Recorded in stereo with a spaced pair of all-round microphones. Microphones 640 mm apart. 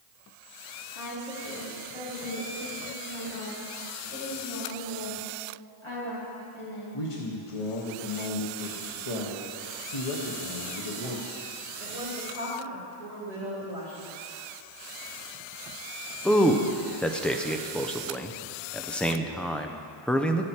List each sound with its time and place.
0.9 s a woman speaking: 50° left (ahead or behind), 3.5 m
6.9 s a man speaking: 55° left (ahead or behind), 1.1 m
11.8 s a woman speaking: 80° right, 2.5 m
16.2 s a man speaking: centre (ahead or behind), 0.6 m